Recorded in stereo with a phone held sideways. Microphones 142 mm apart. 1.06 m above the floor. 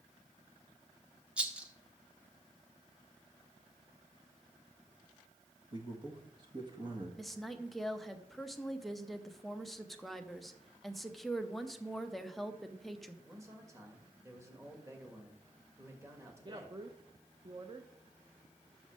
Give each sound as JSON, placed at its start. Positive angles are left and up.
{"t": 1.4, "sound": "a rattle", "side_deg": -10, "distance_m": 0.9}
{"t": 5.7, "sound": "a man speaking", "side_deg": -35, "distance_m": 1.6}
{"t": 7.2, "sound": "a woman speaking", "side_deg": 0, "distance_m": 0.7}
{"t": 13.2, "sound": "a man speaking", "side_deg": -20, "distance_m": 1.6}
{"t": 16.4, "sound": "a woman speaking", "side_deg": -30, "distance_m": 0.5}